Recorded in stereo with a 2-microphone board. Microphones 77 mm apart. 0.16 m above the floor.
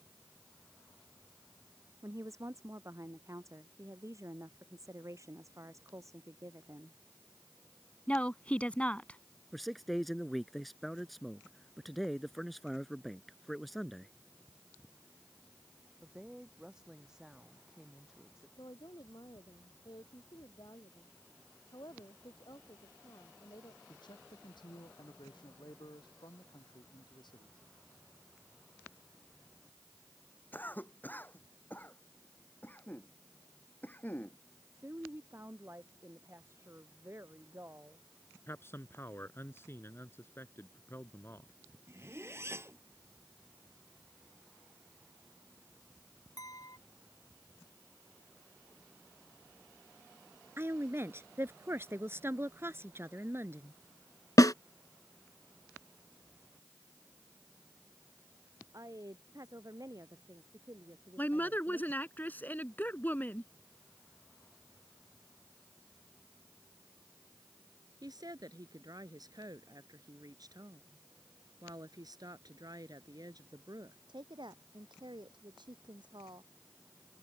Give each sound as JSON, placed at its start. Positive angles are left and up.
{"t": 2.0, "sound": "a woman speaking", "side_deg": -40}
{"t": 8.1, "sound": "a woman speaking", "side_deg": 15}
{"t": 9.5, "sound": "a man speaking", "side_deg": 0}
{"t": 16.0, "sound": "a woman speaking", "side_deg": -5}
{"t": 18.6, "sound": "a woman speaking", "side_deg": 65}
{"t": 23.9, "sound": "a man speaking", "side_deg": 75}
{"t": 30.5, "sound": "a cough", "side_deg": 25}
{"t": 34.7, "sound": "a woman speaking", "side_deg": -35}
{"t": 38.5, "sound": "a man speaking", "side_deg": 35}
{"t": 41.9, "sound": "a zipper", "side_deg": -35}
{"t": 46.4, "sound": "a clink", "side_deg": 55}
{"t": 50.6, "sound": "a woman speaking", "side_deg": -30}
{"t": 54.4, "sound": "a snare drum", "side_deg": 55}
{"t": 58.7, "sound": "a woman speaking", "side_deg": -50}
{"t": 61.2, "sound": "a woman speaking", "side_deg": 25}
{"t": 68.0, "sound": "a woman speaking", "side_deg": -60}
{"t": 74.1, "sound": "a woman speaking", "side_deg": -80}